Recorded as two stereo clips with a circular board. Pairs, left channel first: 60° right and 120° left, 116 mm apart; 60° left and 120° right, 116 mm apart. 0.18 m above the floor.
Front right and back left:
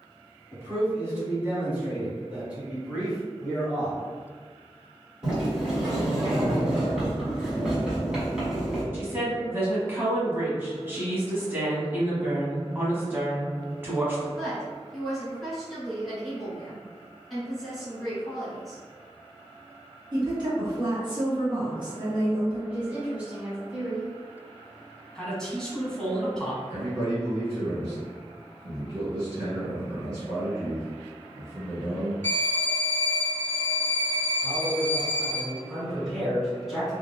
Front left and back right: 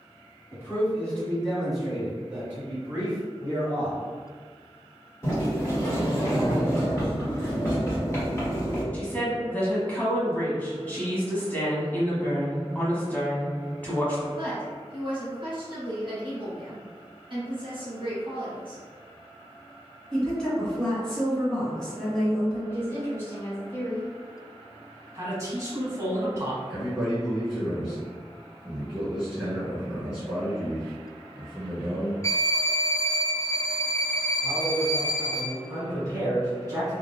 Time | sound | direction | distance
0.5 | a man speaking | 100° left | 1.7 m
5.2 | a sliding door | 45° left | 1.5 m
8.9 | a woman speaking | 100° left | 1.1 m
14.4 | a woman speaking | 150° right | 1.8 m
20.1 | a woman speaking | 140° left | 1.8 m
22.7 | a woman speaking | 65° left | 1.1 m
25.1 | a man speaking | 135° right | 1.1 m
26.7 | a man speaking | 160° left | 2.0 m
32.2 | a violin | 120° left | 0.5 m
34.4 | a man speaking | 150° right | 1.6 m